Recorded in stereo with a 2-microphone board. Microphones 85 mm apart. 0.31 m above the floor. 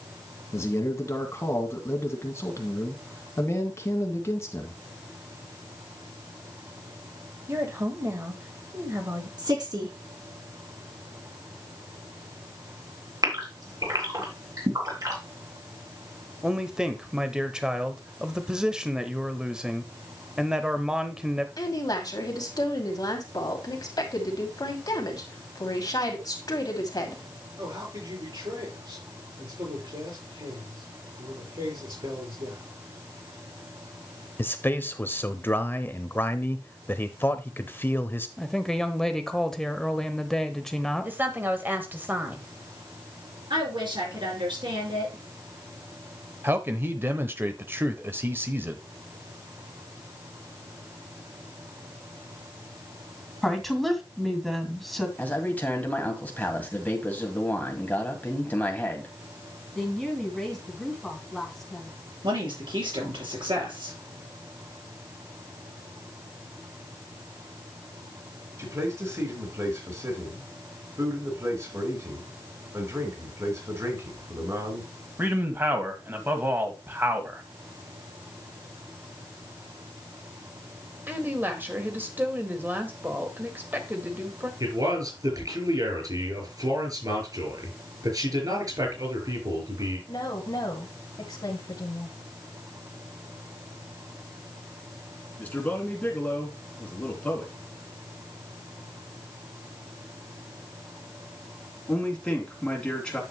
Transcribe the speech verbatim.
As he entered the dark hall that led to the consulting room, a man cannoned against him. You're at home now. You have all sixty. Only think, my dear child, of the position that you are losing, and that Armand can never... Andy Lasher hit a stone in his last ball and expected to do frank damage, for he shied it straight at his head. Oh, how could you betray us? It's filled with clasped hands, and with a face as pale as death. His face was so dry and grimy that he thought he could feel his... I think a young lady called here early in the day, did she not? It's something I was asked to sign. I wish I could understand it. How can he demonstrate the truth as he sees it? Try to lift me then, said... As I returned to my uncle's palace, the vapors of the wine got up into my head. They nearly raised the roof off last night. Money is the keystone to success. She placed a seat in the place for sitting, food in the place for eating, and drink in the place for drinking for the man. Freedom and power, and above all, power. Andy Lasher hit a stone in his last ball and expected to do... It was the peculiarity of Florence Mountjoy that she did not expect other people to be... No, no, exclaimed Virginia. Mister Bonamy Bigelow was a little poet. Only think, my dear child.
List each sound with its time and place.
0.5 s a man speaking: 35° left (ahead or behind), 2 m
7.5 s a woman speaking: 35° right (ahead or behind), 1.6 m
9.4 s a woman speaking: 55° right (ahead or behind), 4 m
13.2 s a gasp: 50° right (ahead or behind), 3.5 m
16.4 s a man speaking: 10° right (ahead or behind), 0.9 m
21.6 s a woman speaking: 50° left (ahead or behind), 2.5 m
27.6 s a man speaking: 65° right (ahead or behind), 6.5 m
34.4 s a man speaking: 25° left (ahead or behind), 0.9 m
38.4 s a woman speaking: 5° left (ahead or behind), 1.0 m
41.0 s a woman speaking: 25° right (ahead or behind), 1.5 m
43.5 s a woman speaking: 70° right (ahead or behind), 4.5 m
46.4 s a man speaking: 25° right (ahead or behind), 1.0 m
53.4 s a woman speaking: centre (ahead or behind), 2.5 m
55.2 s a man speaking: 20° left (ahead or behind), 2 m
59.8 s a woman speaking: 5° left (ahead or behind), 2.5 m
62.2 s a woman speaking: 75° right (ahead or behind), 6.5 m
68.6 s a man speaking: 40° right (ahead or behind), 3.5 m
75.2 s a man speaking: 25° right (ahead or behind), 1.9 m
81.1 s a woman speaking: 25° right (ahead or behind), 1.6 m
84.6 s a man speaking: 50° right (ahead or behind), 7 m
90.1 s a woman speaking: 55° left (ahead or behind), 1.7 m
95.4 s a man speaking: 20° left (ahead or behind), 2.5 m
101.9 s a man speaking: 10° left (ahead or behind), 3 m